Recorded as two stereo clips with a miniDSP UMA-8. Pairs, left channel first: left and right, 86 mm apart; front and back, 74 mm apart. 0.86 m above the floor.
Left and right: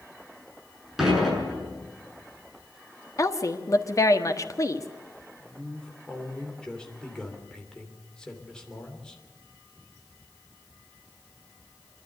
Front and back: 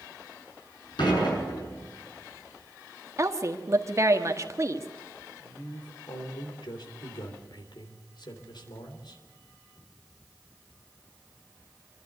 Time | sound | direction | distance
1.0 | dishes clattering | 5° right | 7.5 m
3.2 | a woman speaking | 135° left | 1.5 m
5.4 | a man speaking | 10° left | 3 m